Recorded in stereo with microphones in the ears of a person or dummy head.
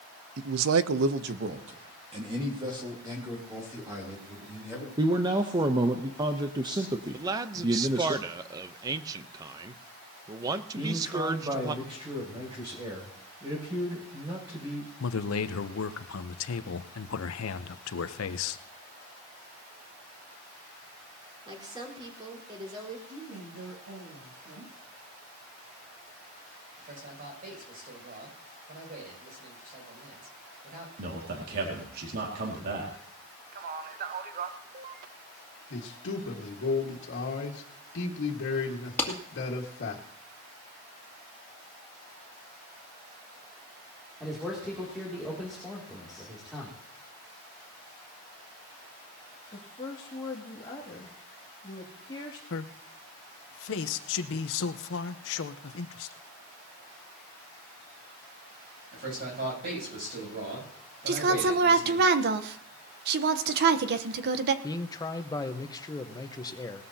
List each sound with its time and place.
0.4 s a man speaking: 55° right (ahead or behind), 0.8 m; by 4.9 s 15° right (ahead or behind), 4 m
5.0 s a man speaking: 25° right (ahead or behind), 0.8 m
7.1 s a man speaking: 20° right (ahead or behind), 0.8 m
10.8 s a man speaking: 30° right (ahead or behind), 6.5 m
15.0 s a man speaking: 75° left (ahead or behind), 0.8 m
21.4 s a woman speaking: 25° right (ahead or behind), 4 m
23.1 s a woman speaking: 75° right (ahead or behind), 9 m
26.8 s a man speaking: 50° right (ahead or behind), 6.5 m
31.0 s a man speaking: 55° right (ahead or behind), 2 m
33.5 s a man speaking: 50° right (ahead or behind), 0.9 m
35.7 s a man speaking: 70° left (ahead or behind), 1.8 m
39.0 s a clap: 10° left (ahead or behind), 2.5 m
44.2 s a man speaking: 5° right (ahead or behind), 2.5 m
49.5 s a woman speaking: 20° left (ahead or behind), 2.5 m
52.5 s a man speaking: 70° left (ahead or behind), 0.9 m
58.9 s a man speaking: 55° right (ahead or behind), 8 m
61.1 s a woman speaking: 60° right (ahead or behind), 1.0 m
64.6 s a man speaking: 20° left (ahead or behind), 1.1 m